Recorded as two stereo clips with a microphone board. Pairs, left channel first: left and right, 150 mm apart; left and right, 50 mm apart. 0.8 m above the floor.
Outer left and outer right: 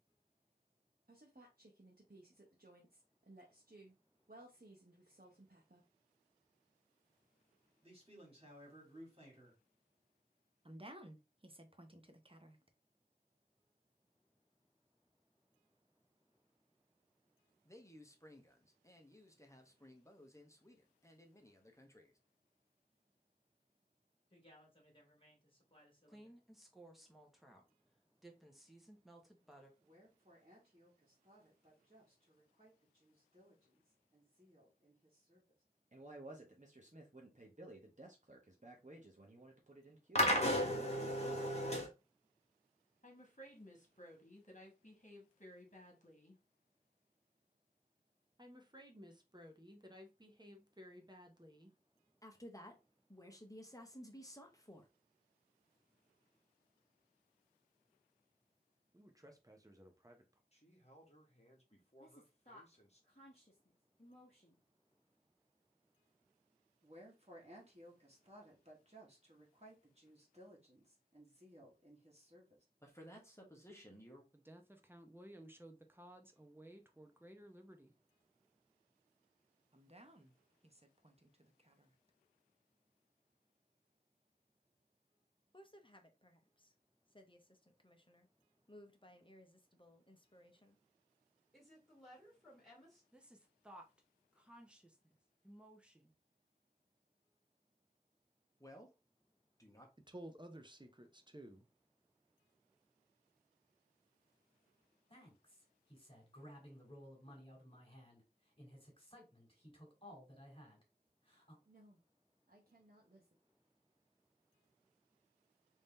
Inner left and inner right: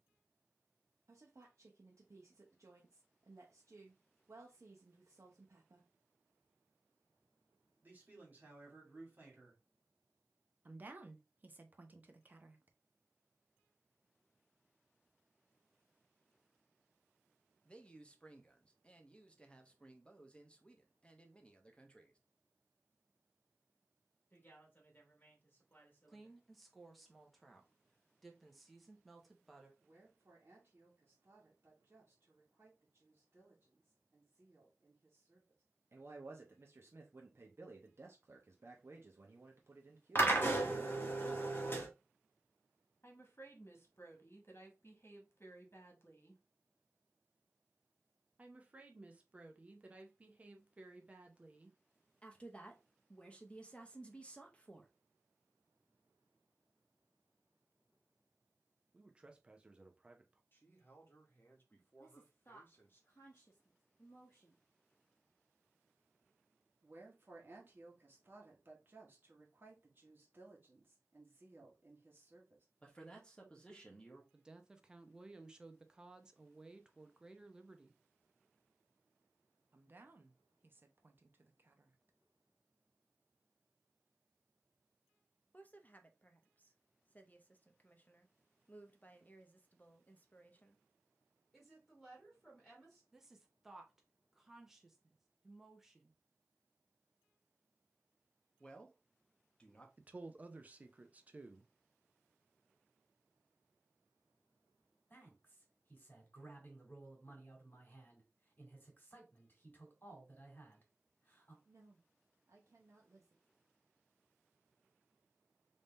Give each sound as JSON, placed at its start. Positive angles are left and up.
{"t": 1.1, "sound": "a woman speaking", "side_deg": -65, "distance_m": 0.7}
{"t": 7.8, "sound": "a man speaking", "side_deg": -40, "distance_m": 1.9}
{"t": 10.7, "sound": "a woman speaking", "side_deg": -35, "distance_m": 0.6}
{"t": 17.6, "sound": "a man speaking", "side_deg": 20, "distance_m": 0.7}
{"t": 24.3, "sound": "a man speaking", "side_deg": 35, "distance_m": 1.3}
{"t": 26.1, "sound": "a woman speaking", "side_deg": 0, "distance_m": 0.9}
{"t": 29.8, "sound": "a woman speaking", "side_deg": -40, "distance_m": 1.4}
{"t": 35.9, "sound": "a man speaking", "side_deg": -50, "distance_m": 0.7}
{"t": 40.1, "sound": "a drill", "side_deg": 40, "distance_m": 0.9}
{"t": 43.0, "sound": "a woman speaking", "side_deg": 50, "distance_m": 1.3}
{"t": 48.4, "sound": "a woman speaking", "side_deg": -25, "distance_m": 0.7}
{"t": 52.2, "sound": "a woman speaking", "side_deg": 20, "distance_m": 0.7}
{"t": 58.9, "sound": "a man speaking", "side_deg": -20, "distance_m": 0.5}
{"t": 60.5, "sound": "a man speaking", "side_deg": 40, "distance_m": 1.0}
{"t": 62.0, "sound": "a woman speaking", "side_deg": 40, "distance_m": 0.8}
{"t": 66.8, "sound": "a woman speaking", "side_deg": -40, "distance_m": 1.2}
{"t": 72.8, "sound": "a man speaking", "side_deg": 15, "distance_m": 1.2}
{"t": 74.3, "sound": "a woman speaking", "side_deg": -15, "distance_m": 0.5}
{"t": 79.7, "sound": "a woman speaking", "side_deg": -40, "distance_m": 0.6}
{"t": 85.5, "sound": "a woman speaking", "side_deg": 30, "distance_m": 0.6}
{"t": 91.5, "sound": "a woman speaking", "side_deg": 0, "distance_m": 1.7}
{"t": 93.1, "sound": "a woman speaking", "side_deg": -5, "distance_m": 0.7}
{"t": 98.6, "sound": "a man speaking", "side_deg": 20, "distance_m": 1.0}
{"t": 100.0, "sound": "a man speaking", "side_deg": -30, "distance_m": 0.5}
{"t": 105.1, "sound": "a man speaking", "side_deg": 35, "distance_m": 1.8}
{"t": 111.7, "sound": "a woman speaking", "side_deg": -65, "distance_m": 0.8}